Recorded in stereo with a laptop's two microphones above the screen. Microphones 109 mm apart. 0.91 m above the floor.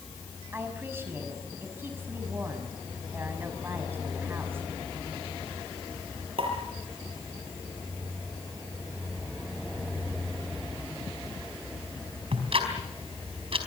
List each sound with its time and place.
0.5 s a woman speaking: 20° right (ahead or behind), 7 m
6.4 s a pop: 55° right (ahead or behind), 5 m
12.3 s ticking: 60° right (ahead or behind), 4 m